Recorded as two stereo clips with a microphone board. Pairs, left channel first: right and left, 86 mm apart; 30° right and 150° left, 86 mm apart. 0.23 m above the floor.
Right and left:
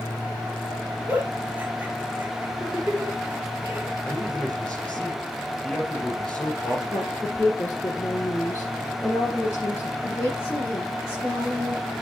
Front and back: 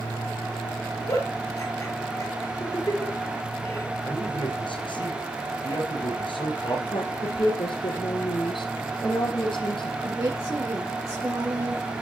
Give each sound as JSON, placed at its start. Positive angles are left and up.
{"t": 1.1, "sound": "a giggle", "azimuth_deg": 20, "distance_m": 5.0}
{"t": 4.0, "sound": "a man speaking", "azimuth_deg": -15, "distance_m": 6.5}
{"t": 6.9, "sound": "a woman speaking", "azimuth_deg": -20, "distance_m": 6.5}
{"t": 10.0, "sound": "a woman speaking", "azimuth_deg": -145, "distance_m": 4.5}